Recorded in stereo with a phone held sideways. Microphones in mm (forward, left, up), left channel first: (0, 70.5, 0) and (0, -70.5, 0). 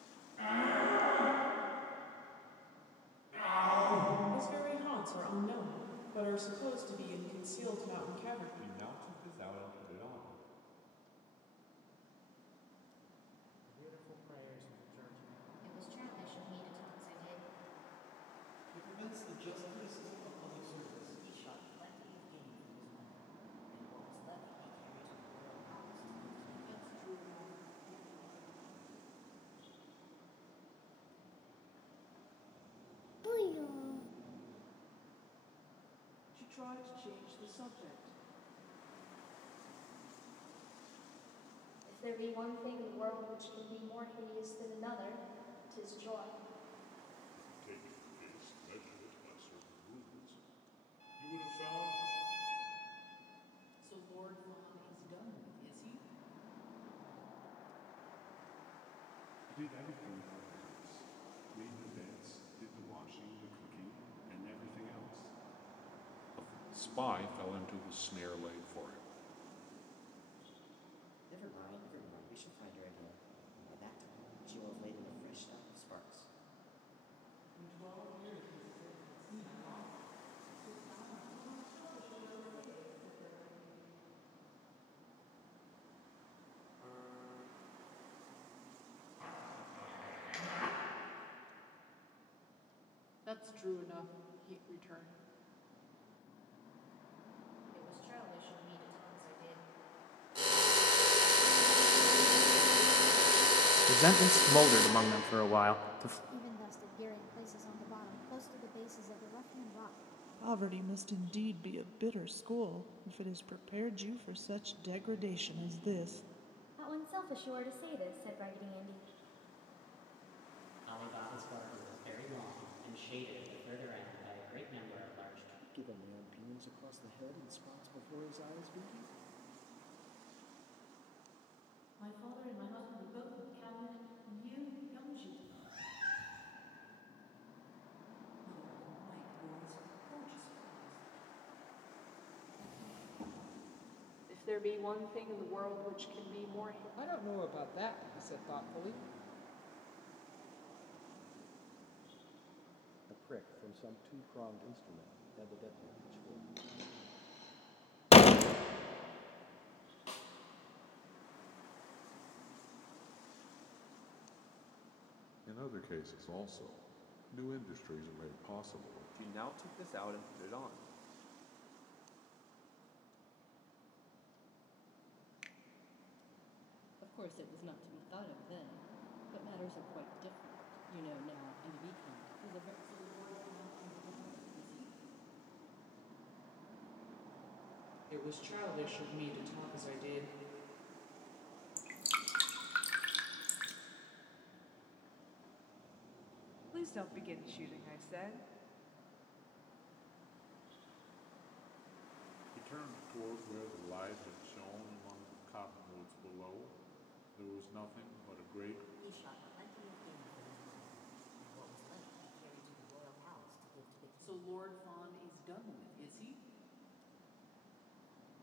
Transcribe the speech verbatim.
These very haunts are unknown, but are supposed to be in concealed mountain caverns. Die now check this out and put it on. Beautiful prayers of the church. It was true they should meet it as I did. To prevent the justice of the public service, he shot plenty of game from his money. And what was left he carried to the royal palace to the defense true. She tried to change the subject. If there be one thing in the world which can be more hideous than another, 'tis joy. Taking the case, measure it by certain rules, you would have found. So Lord Vaughn is done, is he? He did everything for the house. Made the beds, did the washing, the cooking, and everything else. A spy fell into the snare laid for him. Never mind, never mind. We shall find her again. By that time, she will have laid in a fresh stock of sparks. In twelve years, he said, see how That's true enough, he returned. It was true they should meet as once I did. Resentment smoldered among them for a while. Even thus did Gary places on the bottom, close to the bases of the Ruffian Rock. Poverty must indeed be a bitter school, if it has prepared you for such degradation as this. How unselfish you are to say this, said Raggedy Andy. Alibaba's garden was very long and shaded at the further end by a great number of large trees. Give a man pins across the head and spots before his eyes beating. My father and my husband were both with Calvin, and you, young sheep. Oh, my boys, gorgeous boys. If there be one thing in the world which can be more... I don't know about that, he said thoughtfully. A prick from some two-pronged instrument, evidently a pitchfork. In other cases also, new industries are made possible. She now took this out and put it on. Of course it was not to be thought of then, but matters are quite different. You know now, and the Viscount is a very... It was childish of me to talk as I did. Please don't begin shooting, I said. He turned toward where the light had shone among the cottonwoods below. There was nothing but a great... He shot plenty of game for his money. What was left he carried to the royal palace to give to the king. So Lord Fawn is done with, is he?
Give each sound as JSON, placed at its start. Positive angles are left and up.
{"t": 0.4, "sound": "a shout", "side_deg": 75, "distance_m": 9.5}
{"t": 4.3, "sound": "a woman speaking", "side_deg": 85, "distance_m": 3.5}
{"t": 8.6, "sound": "a man speaking", "side_deg": -65, "distance_m": 4.0}
{"t": 13.7, "sound": "a man speaking", "side_deg": -35, "distance_m": 3.0}
{"t": 15.6, "sound": "a woman speaking", "side_deg": 80, "distance_m": 7.0}
{"t": 18.7, "sound": "a man speaking", "side_deg": 60, "distance_m": 7.5}
{"t": 21.2, "sound": "a man speaking", "side_deg": 30, "distance_m": 5.5}
{"t": 26.6, "sound": "a woman speaking", "side_deg": 60, "distance_m": 8.0}
{"t": 33.2, "sound": "a child speaking", "side_deg": 30, "distance_m": 0.5}
{"t": 36.3, "sound": "a woman speaking", "side_deg": -10, "distance_m": 1.6}
{"t": 41.9, "sound": "a woman speaking", "side_deg": 25, "distance_m": 4.5}
{"t": 47.4, "sound": "a man speaking", "side_deg": 75, "distance_m": 3.0}
{"t": 51.0, "sound": "a violin", "side_deg": 55, "distance_m": 5.5}
{"t": 53.8, "sound": "a woman speaking", "side_deg": 70, "distance_m": 4.0}
{"t": 59.5, "sound": "a man speaking", "side_deg": 5, "distance_m": 5.5}
{"t": 66.4, "sound": "a man speaking", "side_deg": 10, "distance_m": 1.2}
{"t": 71.3, "sound": "a man speaking", "side_deg": 60, "distance_m": 1.9}
{"t": 77.5, "sound": "a man speaking", "side_deg": 0, "distance_m": 6.0}
{"t": 81.3, "sound": "a woman speaking", "side_deg": 75, "distance_m": 8.0}
{"t": 86.8, "sound": "typing on a keyboard", "side_deg": 10, "distance_m": 3.0}
{"t": 89.2, "sound": "a zipper", "side_deg": -5, "distance_m": 6.5}
{"t": 93.3, "sound": "a woman speaking", "side_deg": -10, "distance_m": 2.0}
{"t": 97.7, "sound": "a woman speaking", "side_deg": -15, "distance_m": 4.0}
{"t": 100.3, "sound": "a drill", "side_deg": -35, "distance_m": 2.0}
{"t": 103.9, "sound": "a man speaking", "side_deg": 20, "distance_m": 0.6}
{"t": 106.3, "sound": "a woman speaking", "side_deg": 25, "distance_m": 0.9}
{"t": 110.4, "sound": "a woman speaking", "side_deg": -50, "distance_m": 0.5}
{"t": 116.8, "sound": "a woman speaking", "side_deg": -35, "distance_m": 1.4}
{"t": 120.9, "sound": "a man speaking", "side_deg": -55, "distance_m": 5.5}
{"t": 125.6, "sound": "a man speaking", "side_deg": -55, "distance_m": 1.1}
{"t": 132.0, "sound": "a woman speaking", "side_deg": 15, "distance_m": 9.5}
{"t": 135.4, "sound": "a cat meowing", "side_deg": -40, "distance_m": 1.6}
{"t": 138.4, "sound": "a woman speaking", "side_deg": 15, "distance_m": 8.0}
{"t": 142.6, "sound": "a drawer", "side_deg": -65, "distance_m": 5.5}
{"t": 144.3, "sound": "a woman speaking", "side_deg": 10, "distance_m": 2.0}
{"t": 147.0, "sound": "a woman speaking", "side_deg": 45, "distance_m": 0.9}
{"t": 153.1, "sound": "a man speaking", "side_deg": 0, "distance_m": 0.7}
{"t": 156.6, "sound": "a dropped coin", "side_deg": 55, "distance_m": 3.5}
{"t": 158.1, "sound": "a door slam", "side_deg": 50, "distance_m": 0.5}
{"t": 160.1, "sound": "a snare drum", "side_deg": 55, "distance_m": 1.7}
{"t": 165.5, "sound": "a man speaking", "side_deg": 30, "distance_m": 1.0}
{"t": 169.2, "sound": "a man speaking", "side_deg": 25, "distance_m": 0.9}
{"t": 175.4, "sound": "a finger snap", "side_deg": -5, "distance_m": 0.5}
{"t": 177.0, "sound": "a woman speaking", "side_deg": 45, "distance_m": 1.1}
{"t": 182.8, "sound": "a woman speaking", "side_deg": 45, "distance_m": 7.0}
{"t": 188.1, "sound": "a woman speaking", "side_deg": -65, "distance_m": 2.5}
{"t": 191.8, "sound": "dripping", "side_deg": -15, "distance_m": 1.0}
{"t": 196.7, "sound": "a woman speaking", "side_deg": -10, "distance_m": 1.2}
{"t": 202.6, "sound": "a man speaking", "side_deg": 15, "distance_m": 1.4}
{"t": 209.0, "sound": "a man speaking", "side_deg": -25, "distance_m": 3.0}
{"t": 214.2, "sound": "a woman speaking", "side_deg": 15, "distance_m": 2.0}